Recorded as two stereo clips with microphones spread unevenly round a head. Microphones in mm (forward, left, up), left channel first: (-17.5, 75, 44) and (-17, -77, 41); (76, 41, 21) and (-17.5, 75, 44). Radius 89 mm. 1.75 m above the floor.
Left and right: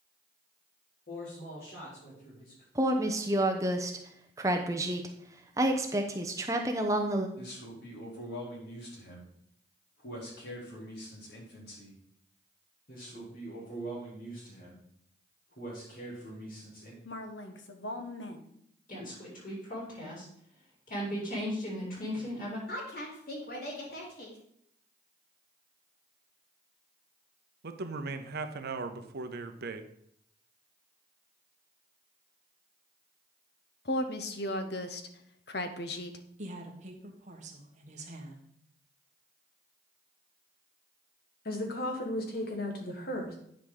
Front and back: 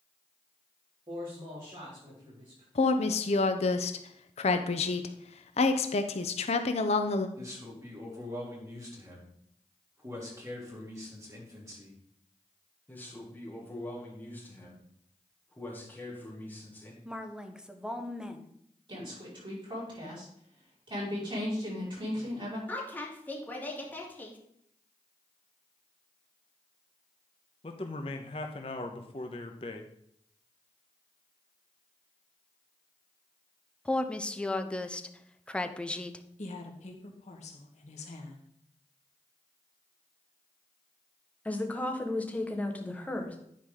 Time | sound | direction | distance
1.1 | a man speaking | 120° left | 4.5 m
2.8 | a woman speaking | 20° right | 0.7 m
7.4 | a man speaking | 105° left | 3.5 m
12.9 | a man speaking | 55° left | 2.5 m
17.1 | a woman speaking | 80° left | 1.2 m
18.9 | a woman speaking | 125° left | 5.5 m
22.7 | a woman speaking | 55° left | 3 m
27.6 | a man speaking | 65° right | 0.8 m
33.9 | a woman speaking | 65° left | 0.9 m
36.4 | a woman speaking | 40° right | 1.5 m
41.5 | a woman speaking | 60° left | 1.7 m